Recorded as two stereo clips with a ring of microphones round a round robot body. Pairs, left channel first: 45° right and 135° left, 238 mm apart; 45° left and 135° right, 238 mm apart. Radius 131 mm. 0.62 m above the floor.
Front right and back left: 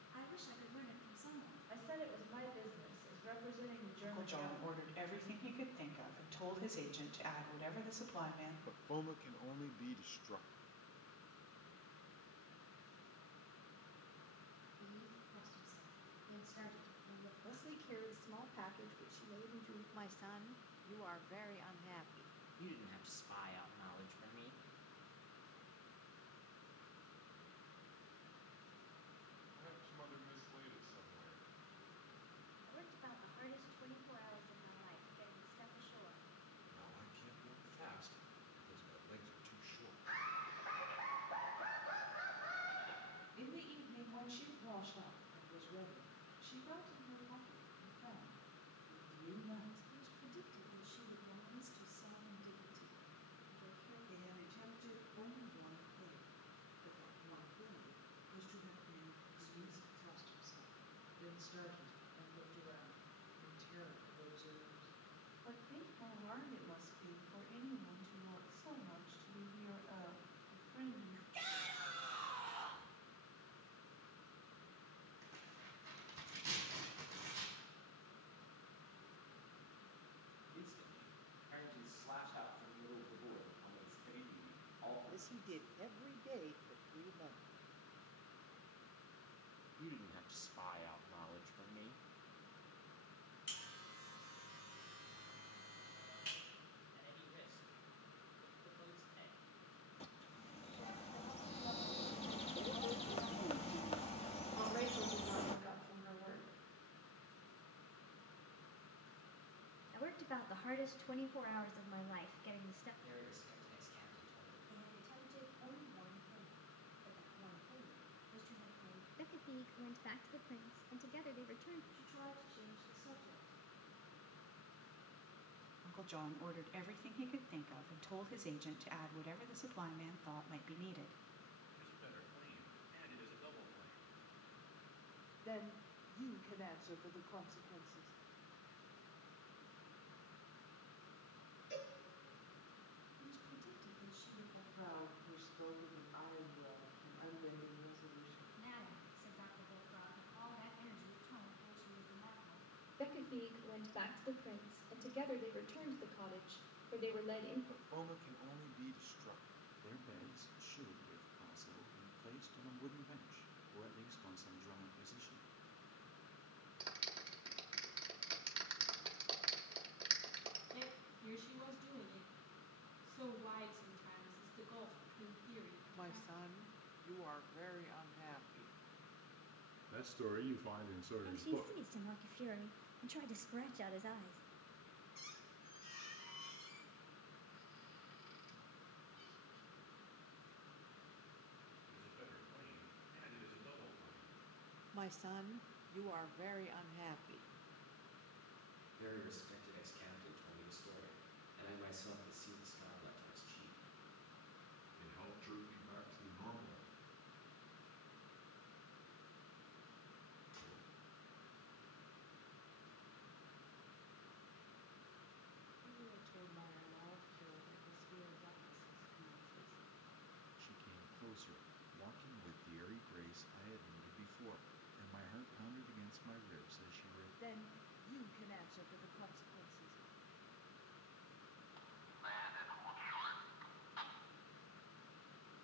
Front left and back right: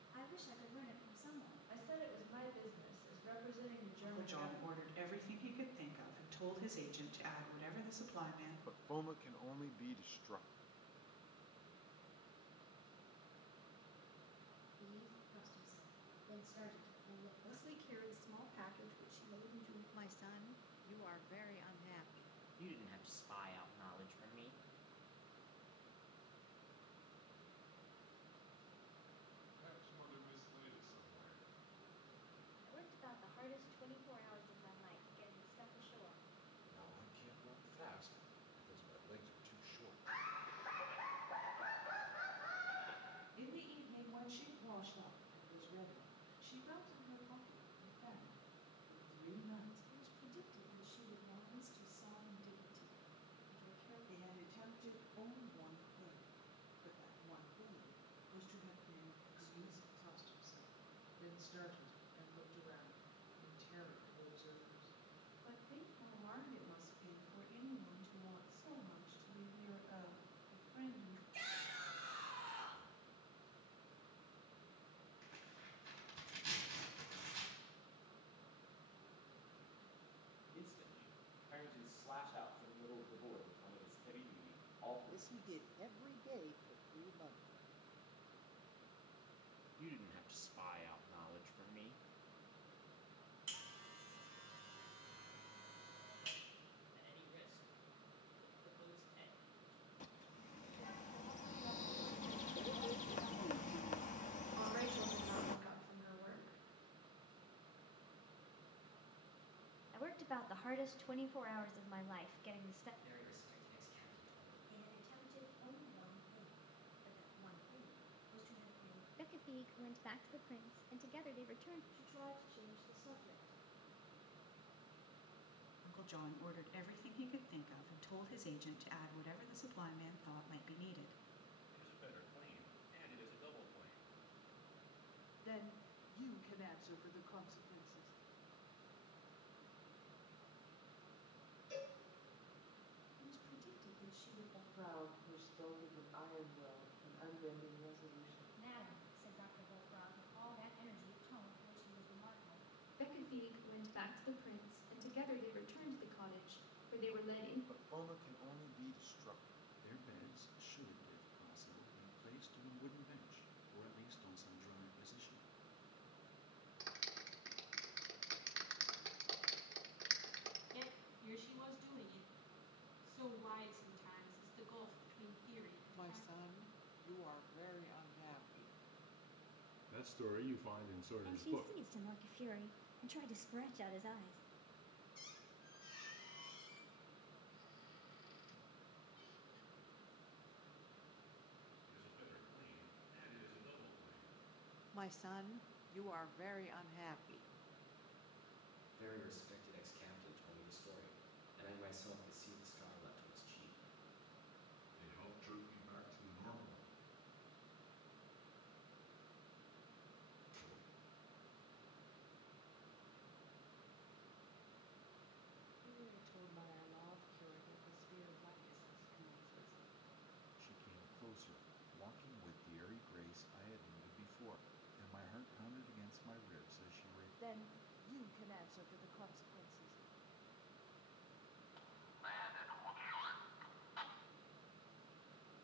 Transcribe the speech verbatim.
I wish I could learn it from someone. I said it was my business, as representing the German Uncle John government. ordered everything he could think of and told his agent to add whatever the supply meant. But Foma can only be destructive. The youth crossed himself, then started to pull up. Leslie carried a small package which she laid into. My son, you are very unhappy. You didn't have to spy out knowledge from me. Perhaps your mother mislaid us somewhere. I worked about the hardest twenty-four hours of my life getting the stuff ashore. Now I can't walk fast because my legs are too short. In the evening, when she had washed up and was ready, she felt in her pocket and found the blue nut. It was predicted that she would rise to solemn dignity. They had attempted only one thing, but that one thing was to have been exquisite. He crossed himself, then started and looked around in terror of observers. But think how hard it must be for anyone to want so much to be near a, a friend and Instantly, Harrington slashed out for the middle of the board with one of his heavy-duty, all-purpose. This he did every day for three months. You didn't have to spy out knowledge from me. At any risk, clip the boat's head. Well, Rachel did not look up from her work. I worked about the hardest twenty-four hours of my life getting the stuff. Very respected ex-cabinet told her. They had attempted only one thing, but that one thing was to have been. Becafigue went back to the prince, and together they returned. She tried to change the subject. Uncle John ordered everything he could think of and told his agent to add whatever the supply man thought might be needed. It is a better plane, and it is a double plane. Then you can answer for the consequences. It was predicted that she would walk proud, her stolid with iron will and unbending resolution. Madam, said Doctor Bullfrog with all that energy of tone for which he was remarkable. Becafigue went back to the prince, and together they returned to the cottage, where they were led in. But Foma can only be destructive. Their beds should, if possible, be placed on a wooden bench, or at least on some dry position. Yet here she was doing it. So wide sometimes is the gulf between theory and My practice. son, you are very unhappy. That story you find in Sawyer's book. And she seized him like a fury and tried to scratch out his eyes. It is a better plane, and it is a double plane. My son, you are very unhappy. Very respected ex-captain told me the story, and I myself could see the scar left on his cheek. It helped jerk me back to the normal. We are told by our law of cure that the sphere of Lachesis commences. She came closer, walking with the airy grace I had noted before, and my heart pounded against my ribs as she wrote. Then you can answer for the consequences.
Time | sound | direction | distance
0.1 | a woman speaking | 55° right | 5 m
1.7 | a woman speaking | 145° right | 3 m
4.0 | a woman speaking | 110° right | 3.5 m
8.7 | a man speaking | 35° right | 0.6 m
14.8 | a woman speaking | 80° right | 5.5 m
17.4 | a woman speaking | 120° right | 2 m
19.9 | a woman speaking | 40° left | 0.6 m
22.6 | a man speaking | 50° right | 1.4 m
29.6 | a man speaking | 125° right | 3.5 m
32.6 | a woman speaking | 40° right | 3 m
36.7 | a man speaking | 65° right | 2.5 m
40.0 | laughter | 30° right | 2 m
43.4 | a woman speaking | 110° right | 4.5 m
49.9 | a woman speaking | 85° right | 5 m
54.1 | a woman speaking | 80° right | 3 m
59.4 | a woman speaking | 90° right | 7.5 m
65.5 | a woman speaking | 130° right | 3.5 m
71.3 | a shout | 160° right | 4 m
75.2 | tearing paper | 150° right | 4.5 m
80.5 | a man speaking | 35° right | 4 m
85.0 | a man speaking | 165° left | 0.6 m
89.8 | a man speaking | 110° right | 1.0 m
93.5 | a buzzer | 95° right | 3.5 m
96.9 | a man speaking | 95° right | 2.5 m
100.0 | a bird | 5° left | 0.7 m
104.6 | a woman speaking | 125° right | 6.5 m
109.9 | a woman speaking | 40° right | 1.5 m
113.0 | a man speaking | 135° right | 7 m
114.7 | a woman speaking | 145° right | 4 m
119.2 | a woman speaking | 40° right | 0.7 m
121.9 | a woman speaking | 80° right | 2.5 m
125.8 | a woman speaking | 50° left | 1.5 m
131.7 | a man speaking | 35° right | 3.5 m
135.4 | a woman speaking | 35° left | 1.1 m
141.7 | a cowbell | 90° right | 4.5 m
143.2 | a woman speaking | 45° right | 5 m
144.5 | a woman speaking | 55° right | 4 m
148.6 | a woman speaking | 70° right | 6 m
153.0 | a woman speaking | 20° left | 2.0 m
157.7 | a man speaking | 160° left | 0.9 m
159.8 | a man speaking | 30° left | 1.2 m
166.8 | a clap | 160° right | 1.1 m
170.7 | a woman speaking | 150° right | 4.5 m
175.9 | a woman speaking | 30° left | 0.8 m
179.9 | a man speaking | 175° left | 1.3 m
181.2 | a woman speaking | 175° left | 0.7 m
185.2 | a squeak | 25° right | 1.6 m
191.9 | a man speaking | 130° right | 7.5 m
194.9 | a woman speaking | 130° left | 0.6 m
199.0 | a man speaking | 100° right | 6 m
205.0 | a man speaking | 140° right | 5.5 m
210.5 | a gunshot | 80° right | 1.2 m
215.8 | a woman speaking | 85° right | 2 m
220.6 | a man speaking | 150° left | 0.8 m
227.4 | a woman speaking | 65° right | 0.7 m
231.8 | a man speaking | 45° right | 5.5 m